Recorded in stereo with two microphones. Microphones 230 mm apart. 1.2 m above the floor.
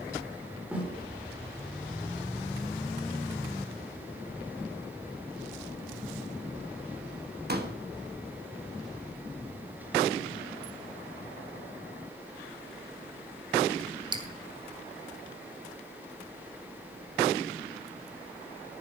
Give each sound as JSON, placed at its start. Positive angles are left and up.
{"t": 0.7, "sound": "a snare drum", "side_deg": -5, "distance_m": 3.0}
{"t": 7.5, "sound": "a pop", "side_deg": -45, "distance_m": 1.2}
{"t": 14.1, "sound": "dripping", "side_deg": -20, "distance_m": 1.4}